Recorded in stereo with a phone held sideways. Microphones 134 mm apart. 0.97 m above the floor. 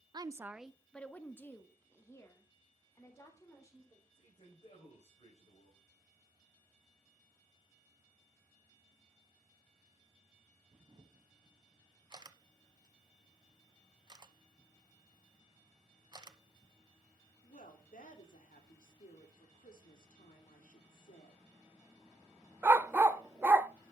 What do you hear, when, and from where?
0.1 s a woman speaking: 35° right (ahead or behind), 0.5 m; by 4.0 s 25° left (ahead or behind), 4 m
4.1 s a man speaking: 50° left (ahead or behind), 5.5 m
10.7 s a camera shutter: 30° right (ahead or behind), 1.2 m
17.4 s a woman speaking: 80° left, 2.5 m
22.6 s a dog barking: 15° right (ahead or behind), 0.7 m